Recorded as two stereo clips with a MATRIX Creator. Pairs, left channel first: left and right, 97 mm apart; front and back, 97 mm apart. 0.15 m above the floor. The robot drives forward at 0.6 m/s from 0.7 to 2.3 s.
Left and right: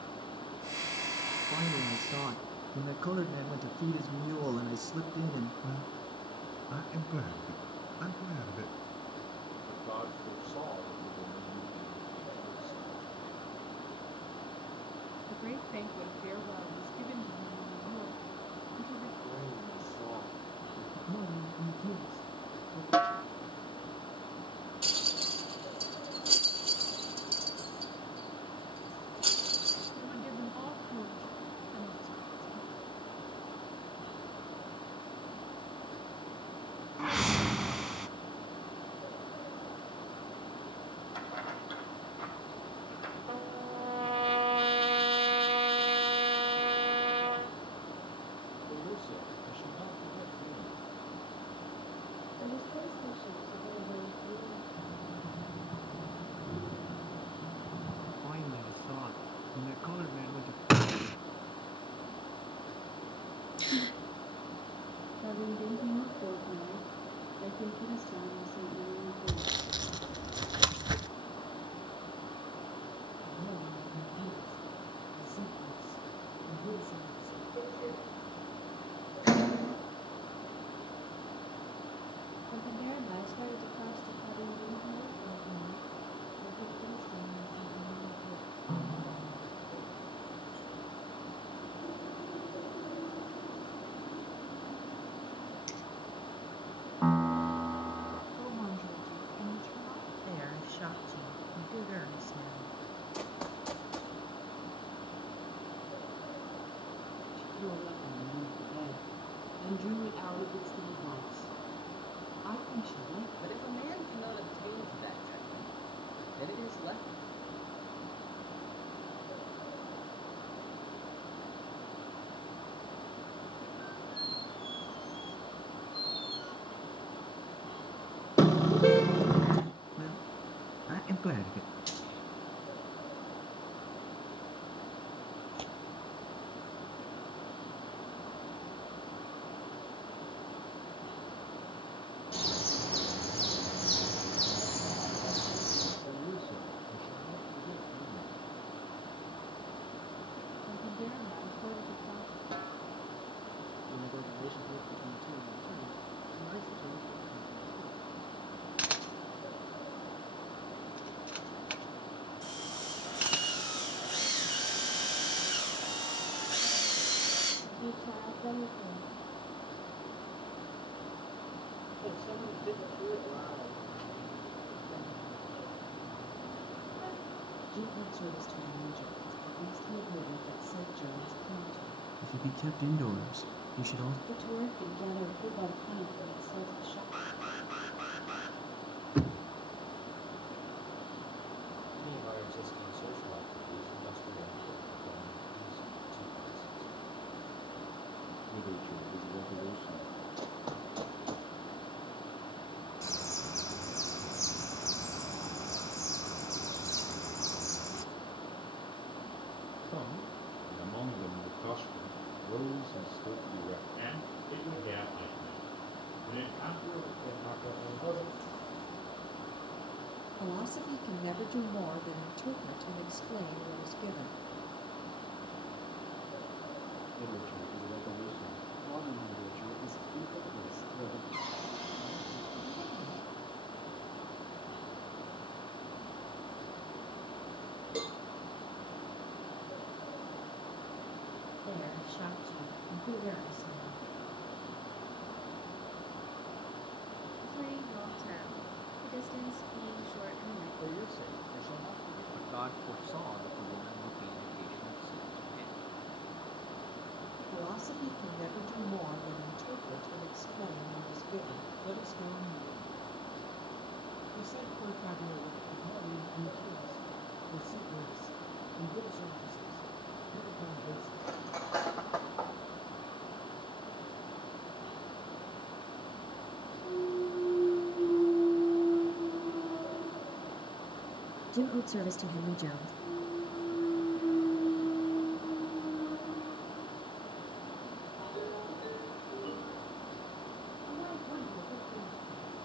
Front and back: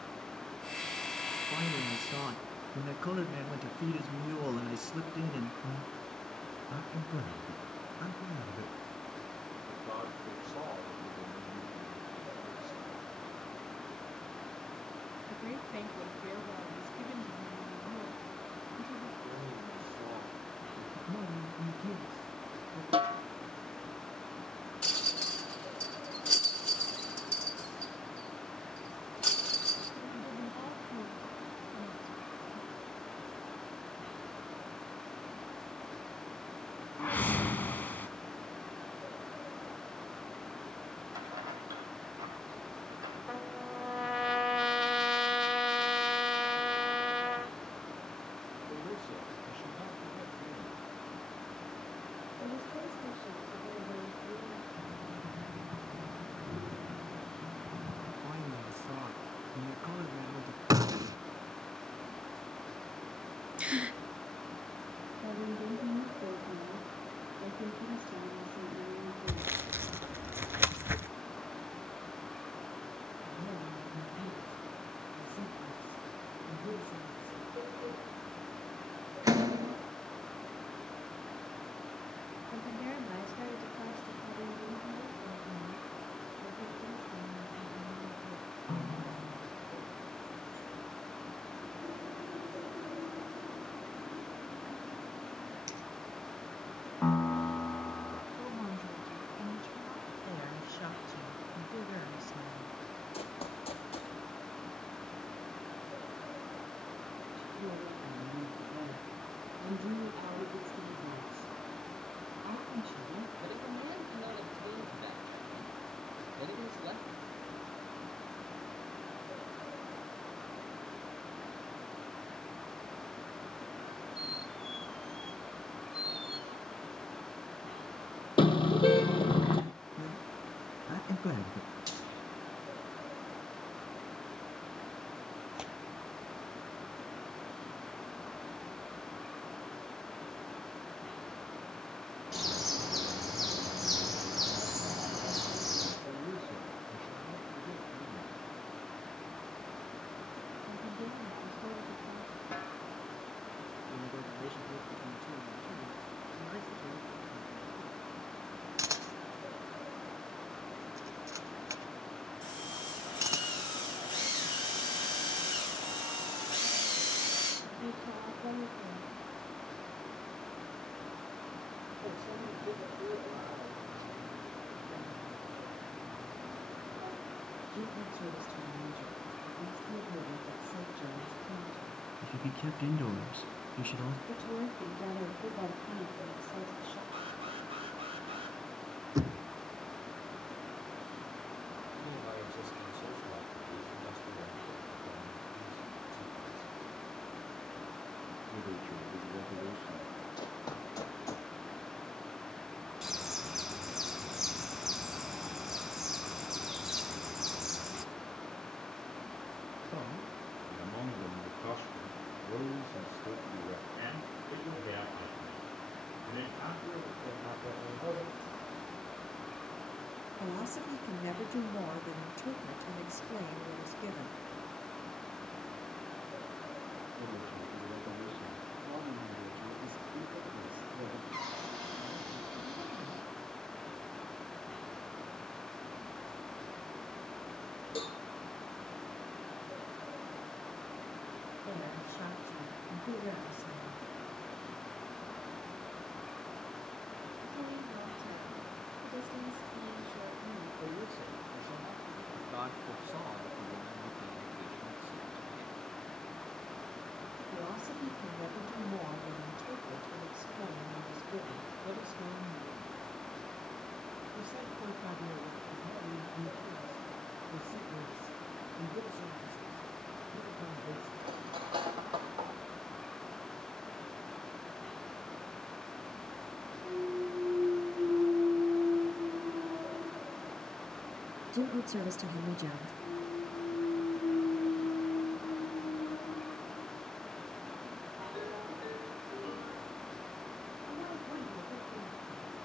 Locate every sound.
1.5 s a man speaking: 70° right, 1.5 m; by 5.5 s 100° right, 1.5 m
5.6 s a man speaking: 15° right, 1.7 m
9.7 s a man speaking: 90° left, 6.5 m
15.3 s a woman speaking: 80° right, 1.3 m
19.2 s a man speaking: 155° left, 5.5 m
20.9 s a man speaking: 95° left, 1.2 m
22.9 s a snare drum: 170° left, 2.0 m
24.8 s a rattle: 75° right, 1.9 m
30.0 s a woman speaking: 5° right, 1.7 m
37.0 s a whoosh: 10° right, 0.9 m
41.1 s keys jangling: 125° left, 3.5 m
43.3 s a trumpet: 95° right, 1.1 m
48.7 s a man speaking: 85° left, 4 m
52.4 s a woman speaking: 75° left, 7 m
54.8 s breathing: 175° right, 3.5 m
58.2 s a man speaking: 145° right, 1.3 m
60.7 s a gunshot: 175° right, 0.7 m
63.6 s a gasp: 105° left, 0.8 m
65.2 s a woman speaking: straight behind, 3 m
69.3 s sawing: 115° right, 0.8 m
73.2 s a man speaking: 75° left, 9 m
77.6 s a door slam: 135° left, 2 m
82.5 s a woman speaking: 80° left, 3.5 m
84.2 s a woman speaking: 110° left, 4.5 m
88.7 s a running tap: 65° left, 3 m
95.7 s a finger snap: 130° left, 3 m
97.0 s a piano: 20° right, 0.7 m
98.4 s a woman speaking: 80° left, 1.7 m
100.2 s a woman speaking: 35° right, 2.5 m
103.1 s running footsteps: 10° left, 2 m
107.4 s a woman speaking: 170° left, 5.5 m
113.4 s a man speaking: 140° left, 3 m
123.8 s a squeak: straight behind, 1.2 m
128.4 s a car horn: 35° left, 2.5 m
130.0 s a man speaking: 20° left, 1.2 m
131.9 s frying: 130° left, 4 m
135.6 s tearing paper: 95° right, 0.7 m
142.3 s a bird: 95° left, 5 m
146.1 s a man speaking: 85° left, 3 m
150.7 s a woman speaking: 160° left, 3.5 m
152.5 s a snare drum: 65° right, 1.5 m
153.9 s a man speaking: 80° right, 1.7 m
158.8 s a camera shutter: 155° right, 1.4 m
162.4 s a drill: 45° left, 7 m
167.6 s a woman speaking: 135° left, 4.5 m
172.0 s a microwave: 165° left, 1.5 m
177.7 s a woman speaking: 105° left, 5.5 m
182.2 s a man speaking: 70° right, 1.6 m
184.3 s a woman speaking: 80° left, 4 m
187.1 s an alarm: 175° right, 3.5 m
189.2 s knocking: 155° right, 1.1 m
192.0 s a man speaking: 50° left, 5.5 m
198.5 s a man speaking: 105° left, 3 m
200.4 s running footsteps: 45° right, 1.1 m; by 201.5 s 60° right, 0.6 m
203.0 s a bird: 100° left, 0.9 m
209.9 s a man speaking: 60° left, 3.5 m
213.9 s a man speaking: 55° left, 8 m
217.2 s writing: 105° left, 4 m
220.4 s a woman speaking: 60° left, 2.5 m
227.2 s a man speaking: 155° left, 4.5 m
231.3 s a cupboard door: 85° left, 7 m
237.9 s a cowbell: 10° right, 1.9 m
241.7 s a woman speaking: 65° left, 7 m
247.4 s a woman speaking: 170° right, 2.5 m
250.8 s a man speaking: 130° left, 2.5 m
252.3 s a man speaking: 130° right, 1.1 m
257.5 s a woman speaking: 100° left, 8 m
261.8 s a woman speaking: 105° left, 4 m
265.7 s a man speaking: 120° left, 6.5 m
271.2 s cutlery clinking: 145° left, 4 m
276.8 s a clunk: 90° left, 9.5 m
281.5 s a woman speaking: 140° left, 1.5 m
283.0 s a clunk: 30° left, 1.0 m
288.2 s a ringtone: 100° left, 6.5 m
290.9 s a woman speaking: 65° left, 7.5 m